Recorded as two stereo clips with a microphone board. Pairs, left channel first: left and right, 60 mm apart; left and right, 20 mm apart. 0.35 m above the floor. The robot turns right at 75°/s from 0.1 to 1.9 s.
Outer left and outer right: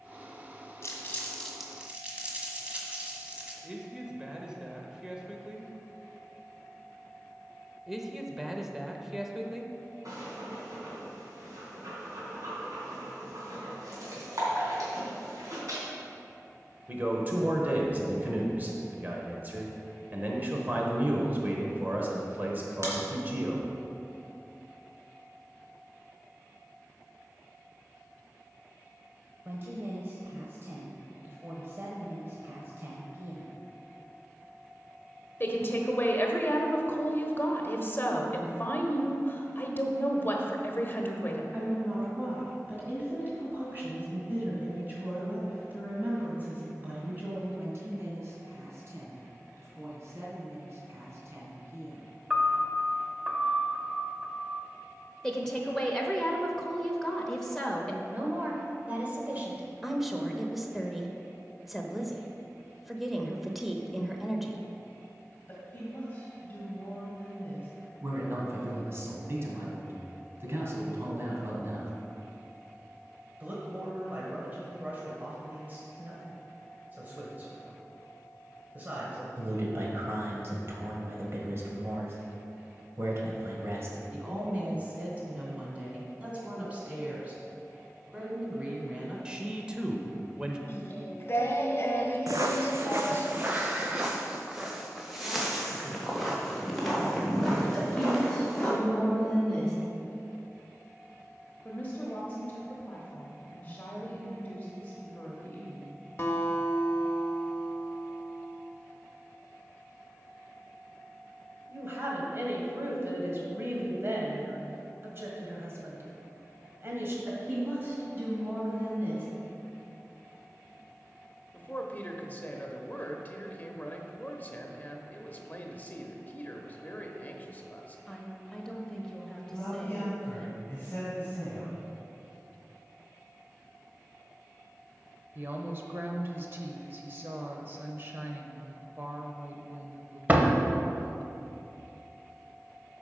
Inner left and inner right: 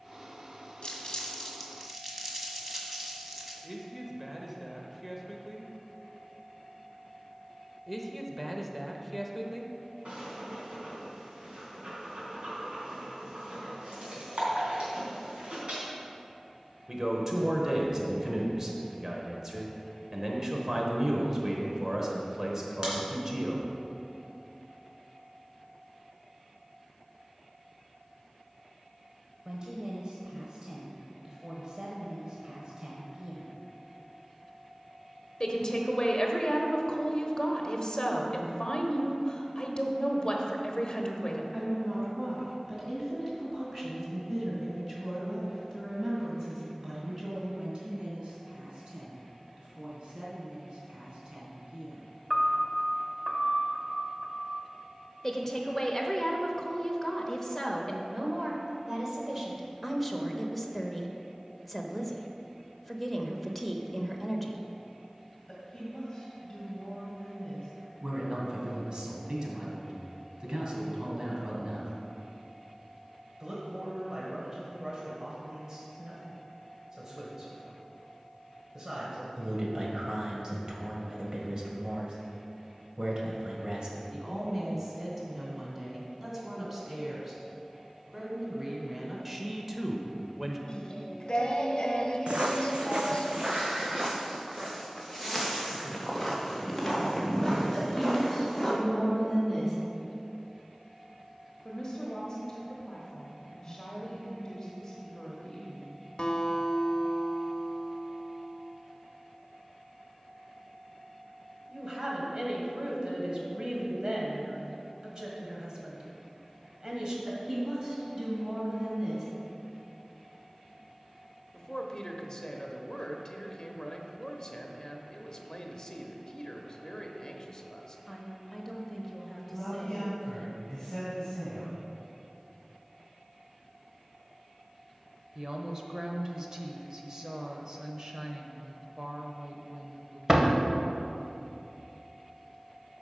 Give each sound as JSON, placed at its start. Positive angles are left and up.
{"t": 0.8, "sound": "crumpling", "side_deg": 50, "distance_m": 1.6}
{"t": 3.6, "sound": "a man speaking", "side_deg": -15, "distance_m": 1.2}
{"t": 7.9, "sound": "a man speaking", "side_deg": -5, "distance_m": 0.8}
{"t": 10.1, "sound": "breathing", "side_deg": -70, "distance_m": 3.5}
{"t": 16.9, "sound": "a man speaking", "side_deg": -30, "distance_m": 1.0}
{"t": 22.8, "sound": "a crack", "side_deg": -55, "distance_m": 3.0}
{"t": 29.4, "sound": "a woman speaking", "side_deg": -45, "distance_m": 1.1}
{"t": 35.4, "sound": "a woman speaking", "side_deg": 35, "distance_m": 1.1}
{"t": 41.5, "sound": "a woman speaking", "side_deg": -35, "distance_m": 2.0}
{"t": 47.6, "sound": "a woman speaking", "side_deg": -50, "distance_m": 3.5}
{"t": 52.3, "sound": "a piano", "side_deg": -15, "distance_m": 0.7}
{"t": 55.2, "sound": "a woman speaking", "side_deg": 10, "distance_m": 0.8}
{"t": 58.1, "sound": "a woman speaking", "side_deg": -25, "distance_m": 1.6}
{"t": 59.8, "sound": "a woman speaking", "side_deg": -5, "distance_m": 1.0}
{"t": 65.5, "sound": "a woman speaking", "side_deg": 35, "distance_m": 2.0}
{"t": 68.0, "sound": "a man speaking", "side_deg": -45, "distance_m": 2.0}
{"t": 73.4, "sound": "a man speaking", "side_deg": -30, "distance_m": 1.9}
{"t": 79.4, "sound": "a man speaking", "side_deg": -45, "distance_m": 1.8}
{"t": 84.1, "sound": "a woman speaking", "side_deg": -25, "distance_m": 2.5}
{"t": 89.2, "sound": "a man speaking", "side_deg": -15, "distance_m": 1.0}
{"t": 90.7, "sound": "singing", "side_deg": 45, "distance_m": 1.0}
{"t": 92.3, "sound": "footsteps", "side_deg": -65, "distance_m": 1.0}
{"t": 97.7, "sound": "a woman speaking", "side_deg": 10, "distance_m": 3.0}
{"t": 101.7, "sound": "a woman speaking", "side_deg": 30, "distance_m": 1.2}
{"t": 106.2, "sound": "a guitar", "side_deg": 40, "distance_m": 0.8}
{"t": 111.7, "sound": "a woman speaking", "side_deg": -45, "distance_m": 2.0}
{"t": 117.2, "sound": "a woman speaking", "side_deg": -35, "distance_m": 3.5}
{"t": 121.5, "sound": "a man speaking", "side_deg": 30, "distance_m": 0.9}
{"t": 128.1, "sound": "a woman speaking", "side_deg": 10, "distance_m": 1.2}
{"t": 129.5, "sound": "a man speaking", "side_deg": 35, "distance_m": 2.5}
{"t": 135.3, "sound": "a woman speaking", "side_deg": -40, "distance_m": 1.1}
{"t": 140.3, "sound": "a door slam", "side_deg": -30, "distance_m": 0.8}